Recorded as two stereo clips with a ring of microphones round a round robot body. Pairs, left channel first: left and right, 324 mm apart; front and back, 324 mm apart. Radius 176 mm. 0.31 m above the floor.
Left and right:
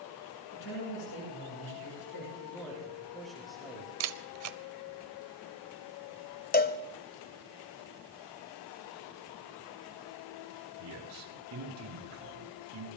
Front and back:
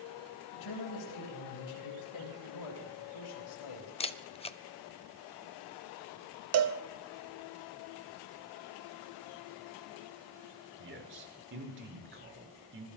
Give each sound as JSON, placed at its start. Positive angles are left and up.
{"t": 0.5, "sound": "a man speaking", "azimuth_deg": 30, "distance_m": 10.0}
{"t": 2.4, "sound": "a man speaking", "azimuth_deg": 0, "distance_m": 6.5}
{"t": 4.0, "sound": "a camera shutter", "azimuth_deg": -70, "distance_m": 0.9}
{"t": 6.5, "sound": "a cowbell", "azimuth_deg": 145, "distance_m": 1.1}
{"t": 10.8, "sound": "a man speaking", "azimuth_deg": -125, "distance_m": 5.5}